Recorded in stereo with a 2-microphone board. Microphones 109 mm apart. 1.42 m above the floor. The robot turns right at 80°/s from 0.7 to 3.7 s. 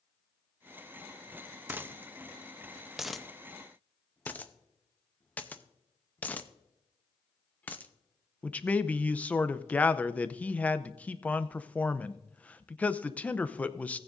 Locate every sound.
1.7 s a dropped coin: 20° right (ahead or behind), 0.7 m; by 7.9 s 15° left (ahead or behind), 0.7 m
8.4 s a man speaking: 15° left (ahead or behind), 0.6 m